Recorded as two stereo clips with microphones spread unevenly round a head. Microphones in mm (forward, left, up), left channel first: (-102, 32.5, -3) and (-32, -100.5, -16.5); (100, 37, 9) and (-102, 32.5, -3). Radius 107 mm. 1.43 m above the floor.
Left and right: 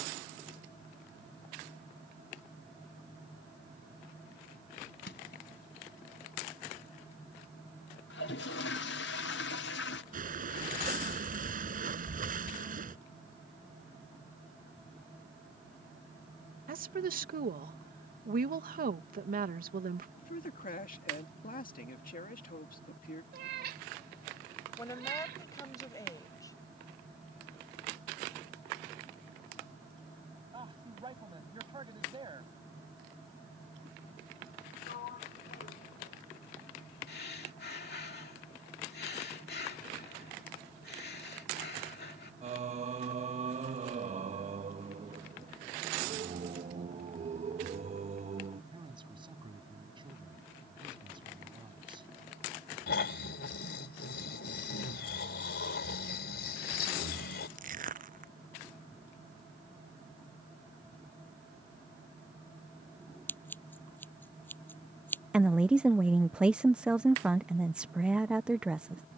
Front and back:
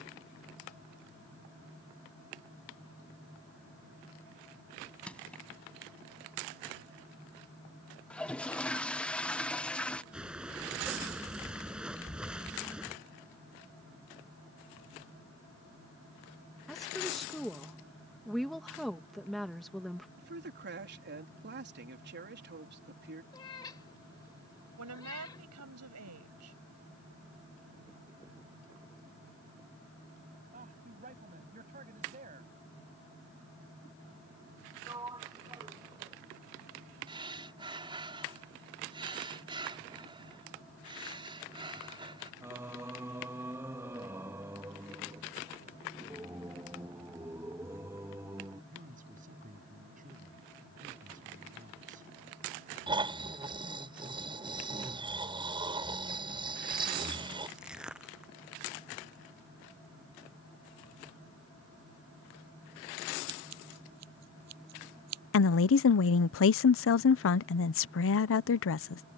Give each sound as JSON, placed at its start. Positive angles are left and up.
{"t": 5.1, "sound": "crushing", "azimuth_deg": 85}
{"t": 8.1, "sound": "a toilet flushing", "azimuth_deg": 85}
{"t": 10.1, "sound": "breathing", "azimuth_deg": -90}
{"t": 16.7, "sound": "a woman speaking", "azimuth_deg": -90}
{"t": 20.2, "sound": "a man speaking", "azimuth_deg": 145}
{"t": 23.3, "sound": "a cat meowing", "azimuth_deg": -70}
{"t": 24.8, "sound": "a woman speaking", "azimuth_deg": -175}
{"t": 30.5, "sound": "a man speaking", "azimuth_deg": -120}
{"t": 34.9, "sound": "a sliding door", "azimuth_deg": 110}
{"t": 37.1, "sound": "breathing", "azimuth_deg": 115}
{"t": 42.4, "sound": "singing", "azimuth_deg": -100}
{"t": 48.7, "sound": "a man speaking", "azimuth_deg": -120}
{"t": 52.9, "sound": "snoring", "azimuth_deg": 115}
{"t": 57.6, "sound": "crushing", "azimuth_deg": -90}
{"t": 63.3, "sound": "scissors", "azimuth_deg": -165}
{"t": 65.3, "sound": "a woman speaking", "azimuth_deg": 20}